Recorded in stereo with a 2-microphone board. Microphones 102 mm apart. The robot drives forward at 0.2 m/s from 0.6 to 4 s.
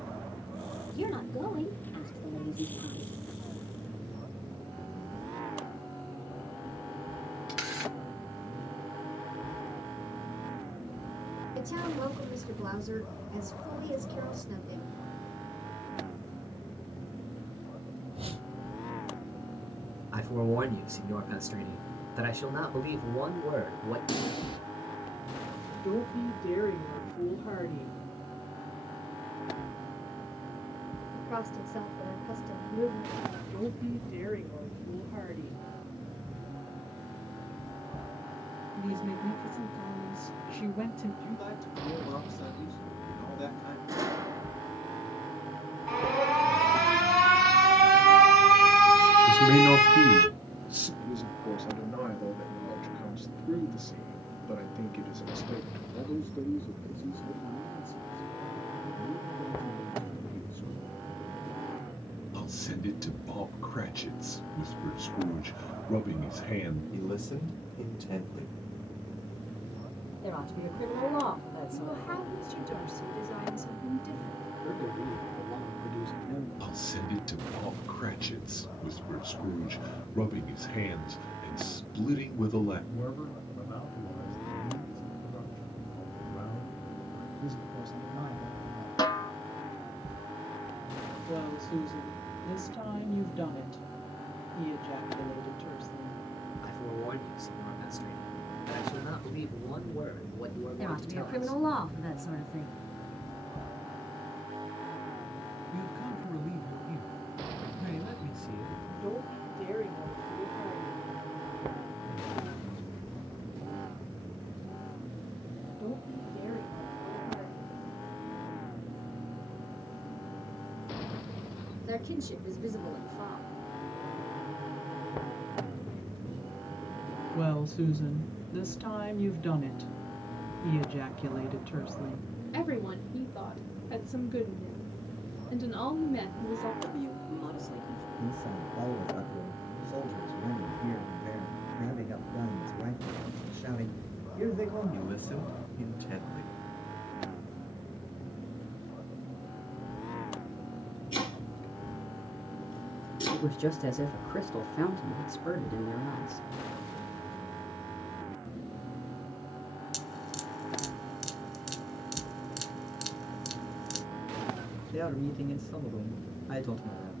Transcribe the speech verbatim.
You're not going? Asked the ladies in surprise. The town welcomed Mister Blauser as fully as Carol Snow did. I forewarn you, Signor Pastrini, that I shall not believe one word what... Don't be daring or foolhardy. He crossed himself with an accustomed movement. Don't be daring or foolhardy. These magnificent garments, she went to... Do you like to roll up Sundays and all that kind of stuff? This may not be. It is, of course, undeniable that knowledge comes through the seeing, but I think it is a mistake. All those studies of Pussy's little nonsense. I'll send it to Bob Cratchit's, whispered Scrooge, rubbing his hand. He listened intently. There ought to be a criminal law for that sort of thing. We'll have Mister Darcy design something different. Further reading of the law produced no... I'll send it to Bob Cratchit's, whispered Scrooge, rubbing his hands and splitting with a laugh. However, monopolize the means of production of the ground and the earth. It is, of course, undeniable that knowledge... Well, Susan, this time you've done it, he ejaculated tersely. I forewarn you, Signor Pastrini, that I shall not believe one word of what you are going to tell us. There ought to be a criminal law for that sort of thing. We have come to relieve your ear. Pray, let me see it. Don't be daring or foolhardy. Don't be daring or foolhardy. Their kinship is visible and far. Well, Susan, this time you've done it, he ejaculated tersely. Everyone, he thought, had some good in him, and in all he met he was up W, modestly controlled. Inside, all was uproar. Soldiers running here and there, grabbing up guns, rifle belts, and shouting, "Here they come!" He listened intently. It was just as if a crystal fountain had spurted in their eyes. They are meeting in some room. I don't know where.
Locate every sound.
0.9 s a woman speaking: 40° left (ahead or behind), 3 m
7.5 s a camera shutter: 5° right (ahead or behind), 3 m
11.6 s a woman speaking: 30° right (ahead or behind), 1.7 m
18.1 s a whoosh: 75° right (ahead or behind), 1.3 m
20.1 s a man speaking: 25° right (ahead or behind), 1.3 m
24.1 s a pop: 50° left (ahead or behind), 0.9 m
25.8 s a woman speaking: 45° left (ahead or behind), 2 m
31.1 s a woman speaking: 5° left (ahead or behind), 3 m
33.5 s a woman speaking: 15° right (ahead or behind), 2.5 m
38.8 s a woman speaking: 10° left (ahead or behind), 3 m
41.2 s a man speaking: 35° left (ahead or behind), 2.0 m
43.9 s a gunshot: 35° right (ahead or behind), 0.9 m
45.9 s an alarm: centre (ahead or behind), 2.5 m
49.3 s a man speaking: 15° right (ahead or behind), 1.1 m
51.0 s a man speaking: 5° left (ahead or behind), 2 m
55.9 s a man speaking: 20° left (ahead or behind), 3 m
62.3 s a man speaking: 35° left (ahead or behind), 1.4 m
66.9 s a man speaking: 40° left (ahead or behind), 2.5 m
70.2 s a woman speaking: 40° left (ahead or behind), 3 m
71.7 s a woman speaking: 20° left (ahead or behind), 1.1 m
74.6 s a man speaking: 5° left (ahead or behind), 2.5 m
76.6 s a man speaking: 45° left (ahead or behind), 1.5 m
82.9 s a man speaking: 35° left (ahead or behind), 1.9 m
87.3 s a man speaking: 40° right (ahead or behind), 2.0 m
89.0 s a snare drum: 40° left (ahead or behind), 0.6 m
91.3 s a woman speaking: 35° left (ahead or behind), 3 m
96.6 s a man speaking: 35° left (ahead or behind), 1.3 m
100.8 s a woman speaking: 5° left (ahead or behind), 1.2 m
105.7 s a man speaking: centre (ahead or behind), 1.3 m
109.0 s a woman speaking: centre (ahead or behind), 3.5 m
115.8 s a woman speaking: 50° left (ahead or behind), 2.5 m
121.9 s a woman speaking: 30° right (ahead or behind), 1.6 m
127.3 s a woman speaking: 20° left (ahead or behind), 1.5 m
132.5 s a woman speaking: 35° left (ahead or behind), 2.5 m
136.8 s a man speaking: centre (ahead or behind), 2 m
138.2 s a man speaking: 20° right (ahead or behind), 1.8 m
144.9 s a man speaking: 15° left (ahead or behind), 1.4 m
151.1 s chopping: 50° left (ahead or behind), 1.6 m
153.3 s a man speaking: 25° left (ahead or behind), 1.4 m
159.9 s dripping: 5° left (ahead or behind), 1.0 m
164.9 s a man speaking: 5° left (ahead or behind), 1.1 m